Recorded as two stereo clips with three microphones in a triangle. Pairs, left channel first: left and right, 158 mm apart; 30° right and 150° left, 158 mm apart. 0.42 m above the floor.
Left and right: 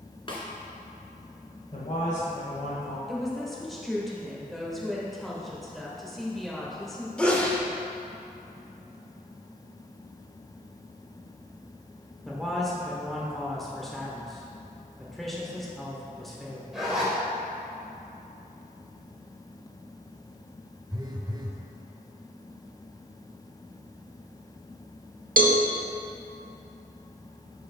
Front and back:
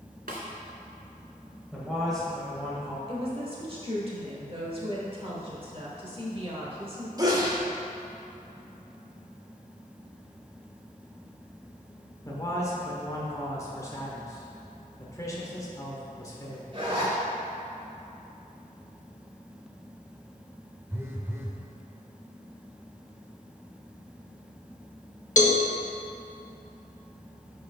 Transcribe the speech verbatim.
There was uh, one call. It was this which drew to him those who had intelligence enough to see beyond his There was but one cause for sadness. Patricius's health was failing.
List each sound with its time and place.
0.3 s a snare drum: 140° left, 1.1 m
1.7 s a man speaking: 60° left, 1.4 m
3.1 s a woman speaking: straight behind, 1.3 m
7.2 s a sneeze: 165° left, 1.0 m
12.2 s a man speaking: straight ahead, 1.1 m
16.7 s a zipper: 175° right, 1.8 m
20.9 s a phone buzzing: 140° right, 0.7 m
25.4 s a cowbell: 70° right, 0.7 m